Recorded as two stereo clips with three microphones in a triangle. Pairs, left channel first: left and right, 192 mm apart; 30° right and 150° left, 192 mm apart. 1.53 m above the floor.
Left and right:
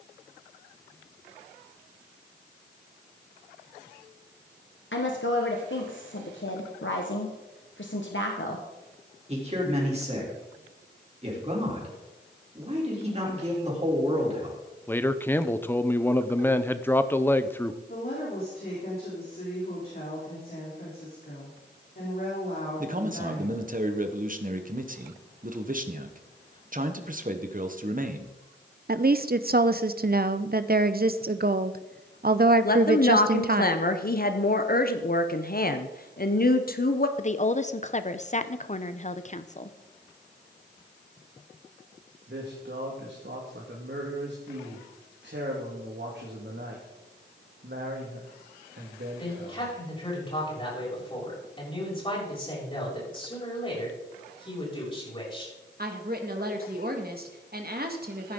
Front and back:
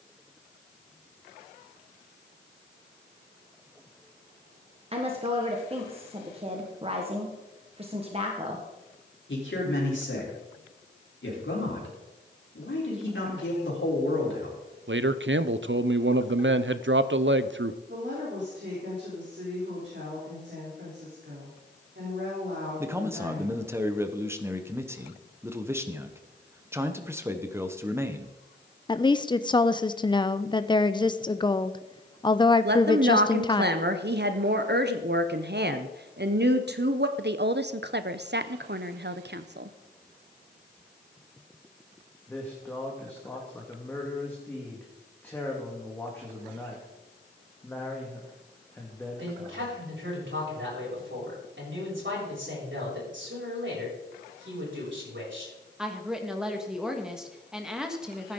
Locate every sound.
4.9 s a woman speaking: 95° left, 1.4 m
9.3 s a man speaking: 35° right, 3.5 m
14.9 s a man speaking: 170° left, 0.6 m
17.9 s a woman speaking: 125° left, 3.5 m
22.8 s a man speaking: 130° right, 1.0 m
28.9 s a woman speaking: 90° right, 0.5 m
32.6 s a woman speaking: 125° left, 0.8 m
37.2 s a woman speaking: 135° left, 0.7 m
42.3 s a man speaking: 110° right, 2.0 m
49.2 s a man speaking: 150° left, 7 m
55.8 s a woman speaking: 125° right, 1.6 m